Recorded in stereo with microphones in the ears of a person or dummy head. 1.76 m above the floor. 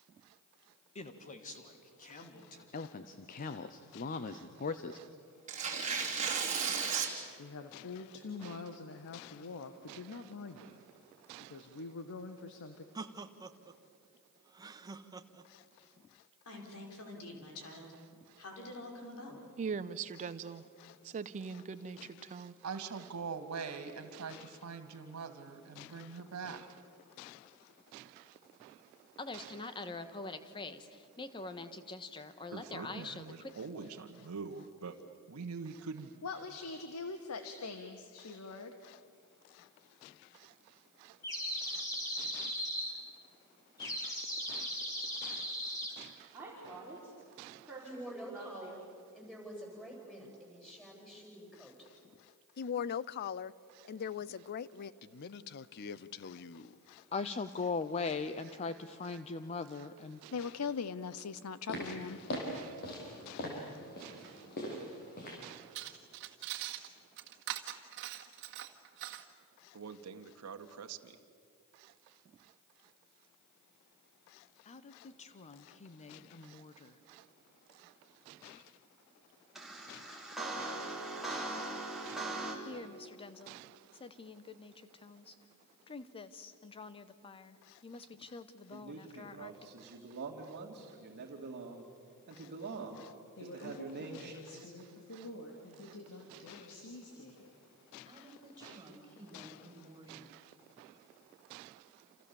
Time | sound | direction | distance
0.9 | a man speaking | 35° left (ahead or behind) | 1.7 m
2.7 | a man speaking | 45° left (ahead or behind) | 0.9 m
5.5 | tearing paper | 35° right (ahead or behind) | 3 m
7.4 | a woman speaking | 65° left (ahead or behind) | 1.3 m
12.9 | laughter | 20° right (ahead or behind) | 1.4 m
16.4 | a woman speaking | 75° left (ahead or behind) | 5.5 m
19.6 | a woman speaking | 40° right (ahead or behind) | 0.9 m
22.6 | a woman speaking | 85° right | 2 m
29.2 | a woman speaking | 25° left (ahead or behind) | 1.5 m
32.5 | a man speaking | 80° right | 1.5 m
36.2 | a woman speaking | 80° left | 1.6 m
41.2 | a bird | 15° left (ahead or behind) | 6 m
46.3 | a woman speaking | 10° right (ahead or behind) | 5 m
47.8 | a woman speaking | 5° left (ahead or behind) | 9 m
52.6 | a woman speaking | 55° left (ahead or behind) | 0.7 m
55.0 | a man speaking | 55° left (ahead or behind) | 0.9 m
57.1 | a woman speaking | 30° left (ahead or behind) | 0.7 m
60.3 | a woman speaking | 80° left | 0.9 m
61.7 | footsteps | 55° left (ahead or behind) | 5 m
65.8 | cutlery clinking | 60° right (ahead or behind) | 1.8 m
69.7 | a man speaking | 85° right | 1.7 m
74.7 | a woman speaking | 35° left (ahead or behind) | 1.1 m
79.5 | a chime | 5° right (ahead or behind) | 3 m
82.7 | a woman speaking | 30° left (ahead or behind) | 1.0 m
88.7 | a man speaking | 55° right (ahead or behind) | 2.5 m
93.4 | a woman speaking | 70° left (ahead or behind) | 3.5 m
98.0 | a woman speaking | 20° right (ahead or behind) | 7.5 m